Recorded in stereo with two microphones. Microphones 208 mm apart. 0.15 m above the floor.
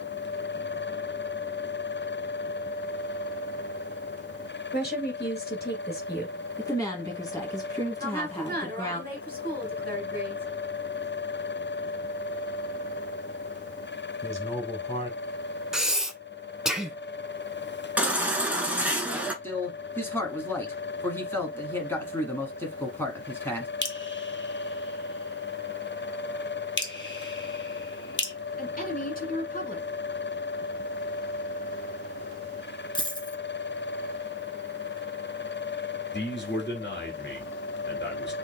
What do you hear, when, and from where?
4.7 s a woman speaking: 50° left (ahead or behind), 2 m
6.6 s a woman speaking: 15° left (ahead or behind), 1.7 m
8.0 s a woman speaking: 45° right (ahead or behind), 2 m
14.2 s a man speaking: 30° left (ahead or behind), 1.1 m
15.7 s breathing: 5° right (ahead or behind), 0.9 m
18.0 s a baby crying: 5° right (ahead or behind), 1.2 m
19.4 s a man speaking: 10° left (ahead or behind), 1.3 m
23.8 s dripping: 65° left (ahead or behind), 1.2 m
28.6 s a woman speaking: 40° left (ahead or behind), 1.3 m
33.0 s a dropped coin: 20° left (ahead or behind), 1.0 m
36.1 s a man speaking: 60° left (ahead or behind), 2 m